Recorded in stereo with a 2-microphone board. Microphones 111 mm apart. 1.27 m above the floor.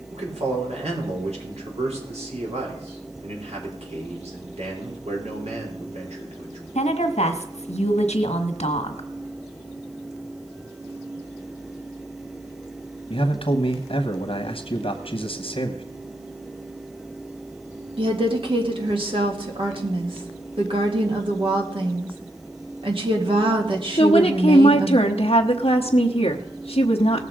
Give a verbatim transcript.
Who can follow an animal which can traverse the sea of ice and inhabit caves and dens where no man would venture to intrude? Senator Vest's eulogy on the dog. You haven't told me ever what I asked you about Jesus' sailor. She had dedicated herself to Artemis, the guardian of the wild things, and she had vowed that she would So when it came my turn to have the class meet here, she was not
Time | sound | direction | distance
0.1 | a man speaking | 85° right | 4 m
6.8 | a woman speaking | 85° left | 1.5 m
13.1 | a man speaking | 60° left (ahead or behind) | 1.1 m
18.0 | a woman speaking | 55° right (ahead or behind) | 2 m
24.0 | a woman speaking | 65° left (ahead or behind) | 1.0 m